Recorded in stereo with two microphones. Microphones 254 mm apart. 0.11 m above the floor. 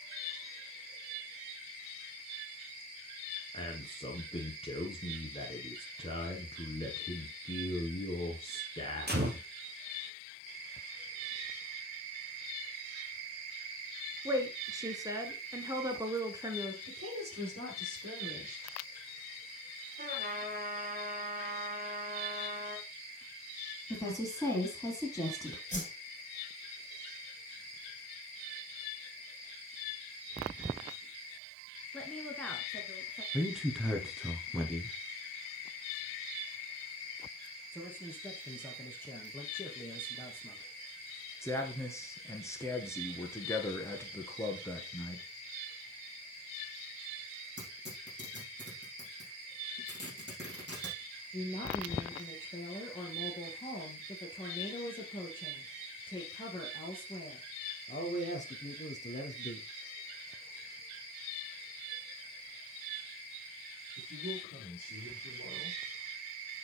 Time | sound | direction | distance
3.5 | a man speaking | 20° left (ahead or behind) | 1.3 m
9.1 | a gunshot | 40° right (ahead or behind) | 1.3 m
14.2 | a woman speaking | 15° right (ahead or behind) | 1.2 m
16.9 | a woman speaking | 55° right (ahead or behind) | 3.5 m
20.0 | a trumpet | 35° right (ahead or behind) | 1.7 m
23.9 | a woman speaking | 10° left (ahead or behind) | 2.5 m
25.7 | a whoosh | 25° left (ahead or behind) | 1.9 m
31.9 | a woman speaking | 5° left (ahead or behind) | 1.1 m
33.3 | a man speaking | centre (ahead or behind) | 1.3 m
37.7 | a man speaking | 10° left (ahead or behind) | 1.5 m
41.4 | a man speaking | 10° left (ahead or behind) | 1.4 m
47.6 | tearing paper | 40° right (ahead or behind) | 4 m
51.3 | a woman speaking | 20° left (ahead or behind) | 2 m
57.9 | a man speaking | 30° left (ahead or behind) | 1.5 m
64.0 | a man speaking | 55° right (ahead or behind) | 3.5 m